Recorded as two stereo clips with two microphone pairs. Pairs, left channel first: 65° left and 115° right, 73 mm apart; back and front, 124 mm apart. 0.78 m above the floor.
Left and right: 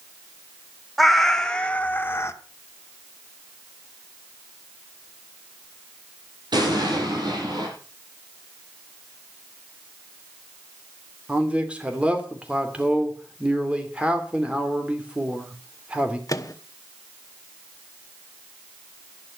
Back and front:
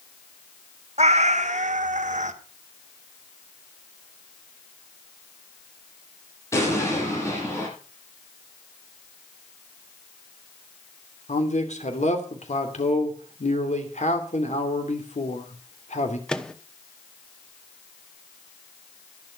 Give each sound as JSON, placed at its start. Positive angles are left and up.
{"t": 1.0, "sound": "a cat meowing", "azimuth_deg": -25, "distance_m": 1.5}
{"t": 6.5, "sound": "an explosion", "azimuth_deg": -115, "distance_m": 6.5}
{"t": 11.3, "sound": "a man speaking", "azimuth_deg": 170, "distance_m": 3.0}
{"t": 16.3, "sound": "a microwave", "azimuth_deg": 95, "distance_m": 1.0}